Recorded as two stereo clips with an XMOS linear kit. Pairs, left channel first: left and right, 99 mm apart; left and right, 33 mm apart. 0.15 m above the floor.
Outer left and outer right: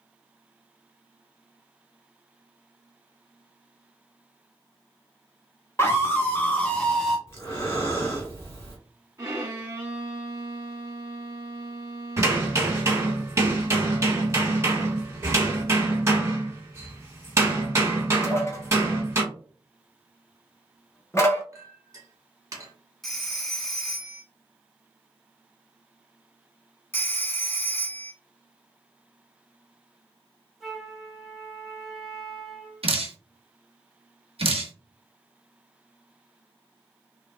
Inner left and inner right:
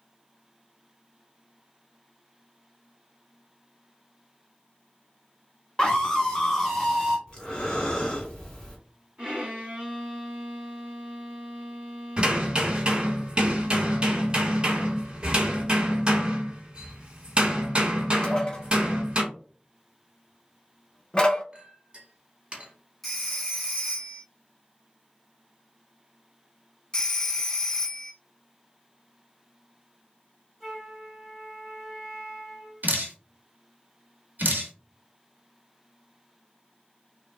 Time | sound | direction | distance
5.8 | a scream | 25° left (ahead or behind) | 1.1 m
7.3 | breathing | 25° left (ahead or behind) | 1.2 m
9.2 | a violin | 35° right (ahead or behind) | 1.5 m
12.2 | hammering | 30° right (ahead or behind) | 1.3 m
18.2 | dishes clattering | 25° left (ahead or behind) | 0.8 m
21.5 | a clink | 35° right (ahead or behind) | 1.5 m
23.0 | a phone ringing | centre (ahead or behind) | 0.9 m
26.9 | a phone ringing | 20° left (ahead or behind) | 0.7 m
30.6 | a flute | centre (ahead or behind) | 1.3 m
32.8 | dripping | 75° right (ahead or behind) | 0.9 m